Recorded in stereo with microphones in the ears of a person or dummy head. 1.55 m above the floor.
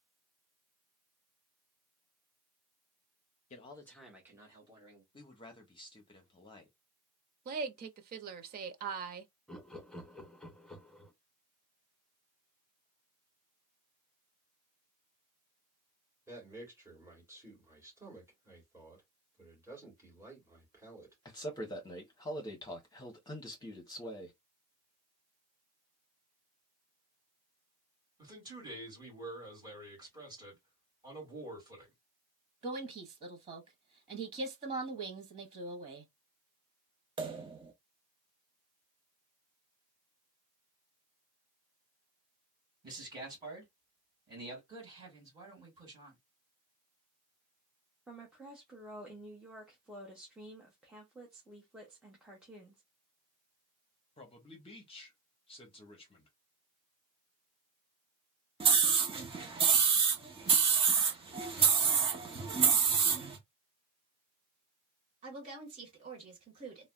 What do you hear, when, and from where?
3.5 s a man speaking: 45° left (ahead or behind), 0.7 m; by 5.0 s 30° right (ahead or behind), 1.8 m
5.1 s a man speaking: 25° left (ahead or behind), 0.8 m
7.5 s a woman speaking: 50° right (ahead or behind), 0.6 m
9.5 s laughter: 5° left (ahead or behind), 0.7 m
16.3 s a man speaking: 15° right (ahead or behind), 2 m
21.2 s a man speaking: 20° left (ahead or behind), 1.0 m
28.2 s a man speaking: 20° right (ahead or behind), 2.5 m
32.6 s a woman speaking: 35° right (ahead or behind), 0.7 m
37.2 s a pop: 25° right (ahead or behind), 0.5 m
42.8 s a man speaking: 20° right (ahead or behind), 2.5 m
44.7 s a woman speaking: 25° right (ahead or behind), 2.5 m
48.1 s a woman speaking: 5° right (ahead or behind), 0.8 m
54.2 s a man speaking: 30° left (ahead or behind), 0.8 m
58.6 s a scream: 25° right (ahead or behind), 0.8 m
65.2 s a woman speaking: 40° right (ahead or behind), 1.7 m